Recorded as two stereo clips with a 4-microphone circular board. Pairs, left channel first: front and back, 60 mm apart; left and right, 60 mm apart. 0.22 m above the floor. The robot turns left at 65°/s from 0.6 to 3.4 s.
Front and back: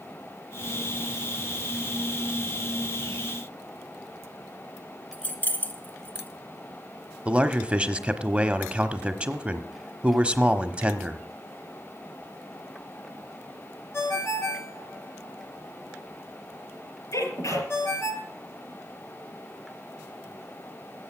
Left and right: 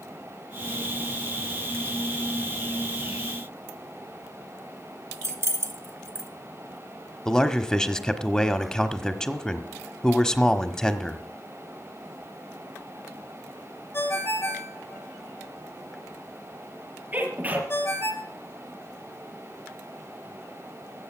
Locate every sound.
5.1 s keys jangling: 60° right, 1.6 m
7.2 s a man speaking: 150° left, 1.0 m
13.9 s a ringtone: 45° left, 2.5 m
17.1 s a sneeze: 30° right, 4.5 m